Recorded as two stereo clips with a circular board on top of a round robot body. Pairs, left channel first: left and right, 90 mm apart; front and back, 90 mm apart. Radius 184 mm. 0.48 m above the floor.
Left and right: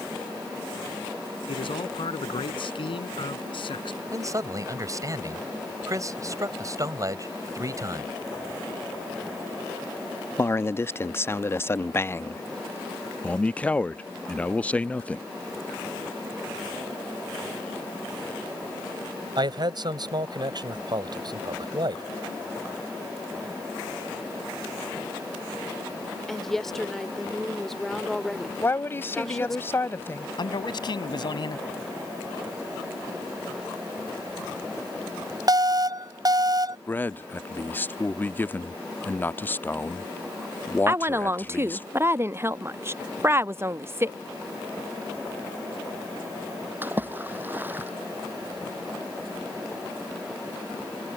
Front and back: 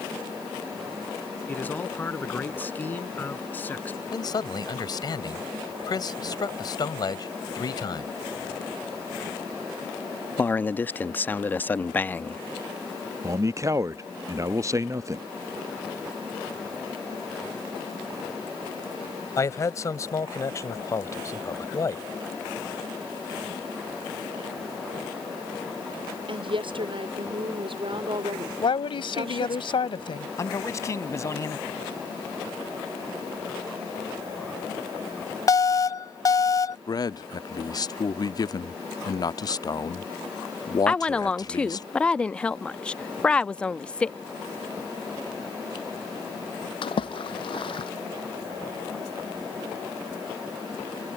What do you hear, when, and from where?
1.5 s a man speaking: 70° left
4.1 s a man speaking: 40° right
10.4 s a man speaking: 55° left
13.2 s a man speaking: 155° left
19.4 s a man speaking: 55° right
26.3 s a woman speaking: 175° left
28.6 s a woman speaking: 25° left
30.4 s a man speaking: 55° left
35.5 s an alarm: 50° right
36.9 s a man speaking: 25° left
40.9 s a woman speaking: 70° right
46.8 s a splash: 20° right